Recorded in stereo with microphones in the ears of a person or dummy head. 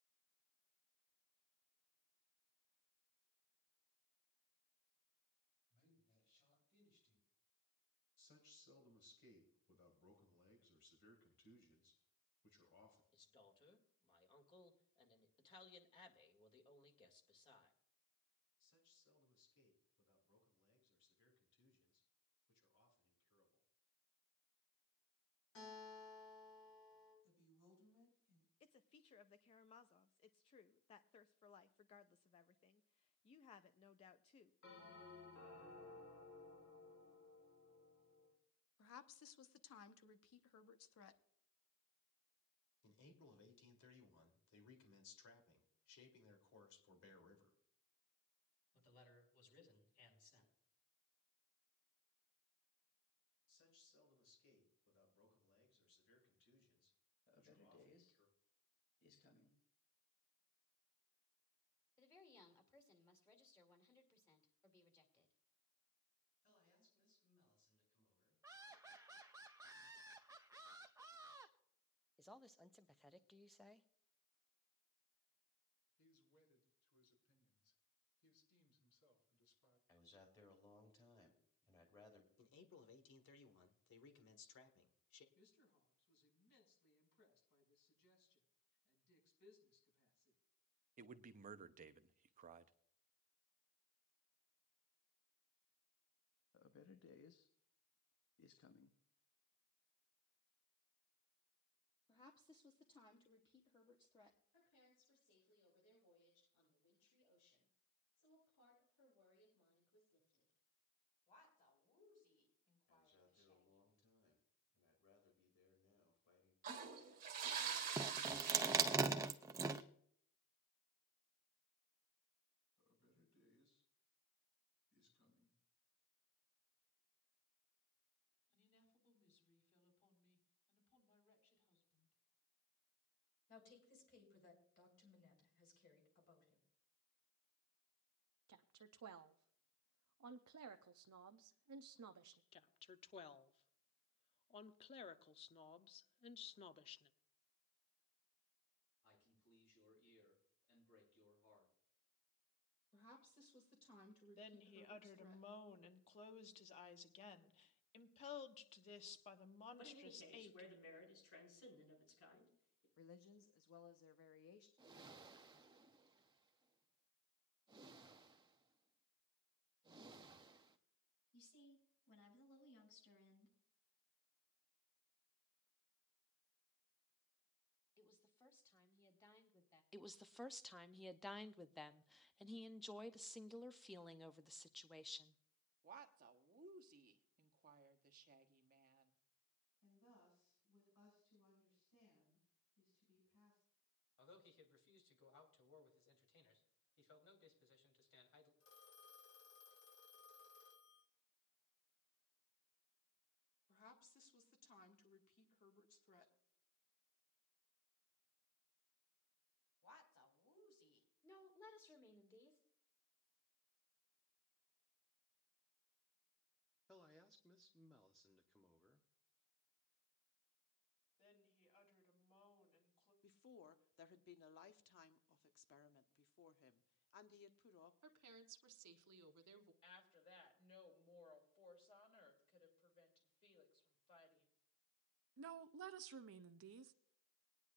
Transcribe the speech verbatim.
Such seldom escape without broken legs or severe contusions, which are often... His daughter, my uncle, and an Italian abbé were the only guests beside. Such seldom escape without broken legs or severe contusions, which are often incurable. The bewilderment in... It's a feature of the Karamazovs, it's true, that thirst for life, regardless of everything. You have it, no doubt, too. Perhaps this was the time to repeat Herbert's threat. In April of eighteen thirty-one, they recommenced trapping, shaping their course for Bear River. But the letter was written and sent. Such seldom escape without broken legs or severe contusions. A better days is coming. For the very young, a person must register one hundred percent or be rejected. Shall I ask Miss Mellison to come over? Is all this unsympathetic, do you say? He is wedded to his opinions. He esteems himself a despot. I was out there a long time, and I'd rather... In April of eighteen thirty-one, they recommenced trapping. Sh- Mister Hobbs was immensely impressed by this suggestion and Dick's business capacity. It would be murder, David, he cried. A better days is coming. Perhaps this was the time to repeat Herbert's threat. Her parents were safely over their voyage on the wintry ocean, so a part of her worried mind was lifted. What's a woozy? Inquired the I was out there a long time, and I'd rather be there now fighting. A better days is coming. An ineffable misery fell upon me and upon my wretched husband. Now take this paper that Doctor Manette has carried about him. Chapter twelve. On clerical snobs and snobbishness. Chapter twelve. On clerical snobs and snobbishness. I can please your ear and break your heart. Perhaps this was the time to repeat. Then he uttered threat. a moan and closed his eyes again, impelled to this by the monstrous ache. Where the merit is transcendent of its kind. Religions as well as their variations. You see, when I was a little youngster and... It was the first time he had dined with them. It was the first time he had dined with them, and he enjoyed a singular feeling over the situation. What's a woozy? Inquired the shaggy man. And thus, with us to understand, is to be passed. Although he had refused to go out to war with his entertainers, he felt no disposition to stand idle. Perhaps this was the time to repeat Herbert's threat. What's a woozy? No, let us remain in these. Shall I ask Miss Mellison to come over? Then he uttered a moan and closed. Before, there had been a lifetime of experiment before him, and he had put off. Her parents were safely over their vo- After that, no moral force on earth could have prevented Felix from fighting. No, let us remain in these.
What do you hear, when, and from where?
5.7 s a man speaking: 40° left (ahead or behind), 9 m
8.2 s a man speaking: 50° left (ahead or behind), 2 m
13.1 s a man speaking: 30° left (ahead or behind), 2.0 m
18.6 s a man speaking: 85° left, 8.5 m
25.6 s a guitar: 65° left (ahead or behind), 9 m
27.2 s a woman speaking: 80° left, 6.5 m
28.6 s a woman speaking: 25° left (ahead or behind), 0.6 m
34.6 s a bell: 60° left (ahead or behind), 9 m
38.8 s a woman speaking: 70° left (ahead or behind), 1.0 m
42.8 s a man speaking: 75° left (ahead or behind), 3 m
48.7 s a man speaking: 45° left (ahead or behind), 5 m
53.5 s a man speaking: 70° left (ahead or behind), 7.5 m
57.3 s a man speaking: 50° left (ahead or behind), 2.5 m
62.0 s a woman speaking: 15° left (ahead or behind), 2.5 m
66.4 s a man speaking: 40° left (ahead or behind), 9 m
68.4 s laughter: 15° right (ahead or behind), 0.5 m
72.2 s a man speaking: centre (ahead or behind), 0.6 m
76.0 s a man speaking: 80° left, 5 m
79.9 s a man speaking: 20° left (ahead or behind), 3 m
82.4 s a man speaking: 65° left (ahead or behind), 1.5 m
85.3 s a woman speaking: 60° left (ahead or behind), 5.5 m
91.0 s a man speaking: 40° right (ahead or behind), 0.6 m
96.5 s a man speaking: 65° left (ahead or behind), 0.9 m
102.1 s a woman speaking: 25° left (ahead or behind), 1.1 m
104.5 s a woman speaking: 80° left, 7.5 m
111.3 s a woman speaking: 40° left (ahead or behind), 6.5 m
112.9 s a man speaking: 65° left (ahead or behind), 2.5 m
116.6 s a toilet flushing: 40° right (ahead or behind), 1.6 m
118.0 s dripping: 15° right (ahead or behind), 0.5 m
122.8 s a man speaking: 60° left (ahead or behind), 5 m
128.5 s a woman speaking: 35° left (ahead or behind), 4 m
133.5 s a woman speaking: 50° left (ahead or behind), 4 m
138.5 s a woman speaking: 85° right, 0.6 m
142.5 s a woman speaking: 30° left (ahead or behind), 0.6 m
149.0 s a man speaking: 55° left (ahead or behind), 8.5 m
152.9 s a woman speaking: 30° left (ahead or behind), 2.0 m
154.4 s a woman speaking: 35° left (ahead or behind), 1.2 m
159.8 s a man speaking: 70° left (ahead or behind), 5.5 m
163.0 s a woman speaking: 65° left (ahead or behind), 0.8 m
164.8 s a whoosh: 20° right (ahead or behind), 0.6 m
171.3 s a woman speaking: 60° left (ahead or behind), 7 m
178.0 s a woman speaking: 15° left (ahead or behind), 1.7 m
179.9 s a woman speaking: centre (ahead or behind), 0.5 m
185.8 s a woman speaking: 45° right (ahead or behind), 1.1 m
189.8 s a woman speaking: 70° left (ahead or behind), 6.5 m
194.2 s a man speaking: 70° left (ahead or behind), 3 m
198.6 s a phone ringing: 80° left, 5.5 m
203.7 s a woman speaking: 40° left (ahead or behind), 1.7 m
209.8 s a woman speaking: 80° left, 3.5 m
211.2 s a woman speaking: 15° left (ahead or behind), 2.0 m
216.9 s a man speaking: 5° left (ahead or behind), 0.7 m
221.2 s a woman speaking: 30° left (ahead or behind), 3 m
223.2 s a woman speaking: 50° left (ahead or behind), 0.9 m
228.0 s a woman speaking: 90° right, 1.0 m
229.8 s a woman speaking: 30° left (ahead or behind), 2.5 m
235.4 s a woman speaking: 60° right (ahead or behind), 0.6 m